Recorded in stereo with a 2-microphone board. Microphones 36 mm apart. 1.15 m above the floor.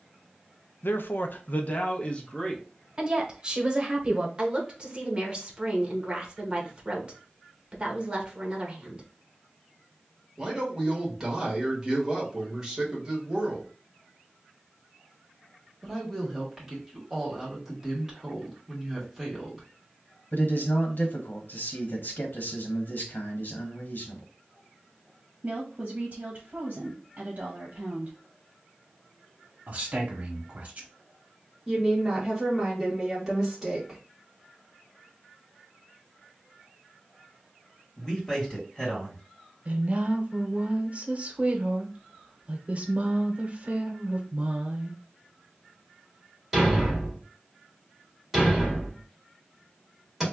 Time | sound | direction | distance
0.8 | a man speaking | 90° left | 0.5 m
3.0 | a woman speaking | 30° right (ahead or behind) | 0.9 m
4.4 | a woman speaking | 30° right (ahead or behind) | 1.0 m
10.4 | a man speaking | 15° right (ahead or behind) | 1.7 m
15.8 | a woman speaking | 10° right (ahead or behind) | 1.7 m
20.3 | a man speaking | 70° left (ahead or behind) | 1.2 m
25.4 | a woman speaking | 45° right (ahead or behind) | 1.1 m
29.7 | a man speaking | 50° right (ahead or behind) | 0.9 m
31.7 | a woman speaking | 10° right (ahead or behind) | 1.4 m
38.0 | a man speaking | 15° left (ahead or behind) | 2 m
39.6 | a woman speaking | 40° right (ahead or behind) | 0.8 m
46.5 | a thud | 5° right (ahead or behind) | 1.8 m